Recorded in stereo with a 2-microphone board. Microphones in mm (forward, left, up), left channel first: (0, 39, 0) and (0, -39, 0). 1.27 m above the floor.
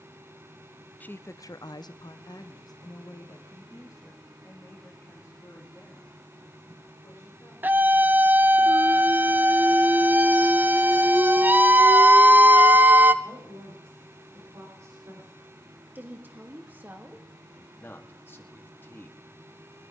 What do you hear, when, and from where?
1.0 s a woman speaking: 20° left (ahead or behind), 0.6 m; by 7.5 s 40° left (ahead or behind), 5 m
7.6 s a scream: 25° right (ahead or behind), 0.8 m
13.2 s a woman speaking: 50° right (ahead or behind), 4.5 m
15.9 s a woman speaking: 25° right (ahead or behind), 2 m
17.5 s a man speaking: 30° left (ahead or behind), 1.9 m